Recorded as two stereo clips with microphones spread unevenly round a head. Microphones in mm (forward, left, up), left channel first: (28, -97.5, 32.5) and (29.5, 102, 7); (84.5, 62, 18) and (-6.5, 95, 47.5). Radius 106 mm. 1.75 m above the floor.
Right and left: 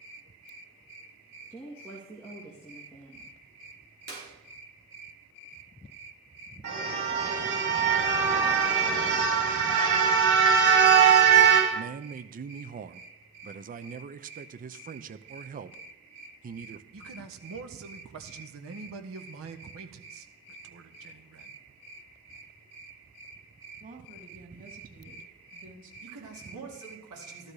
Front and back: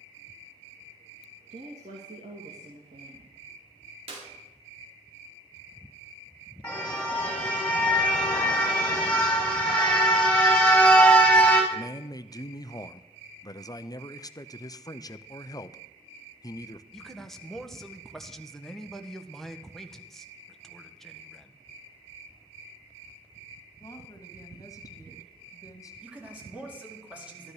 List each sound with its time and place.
1.5 s a woman speaking: 175° left, 2.5 m
4.1 s a clap: 145° left, 4 m
6.6 s a car horn: 60° left, 5 m
11.7 s a man speaking: 40° left, 0.8 m
16.9 s a man speaking: 75° left, 1.4 m
23.8 s a woman speaking: 40° left, 2.5 m
26.0 s a man speaking: 85° left, 4.5 m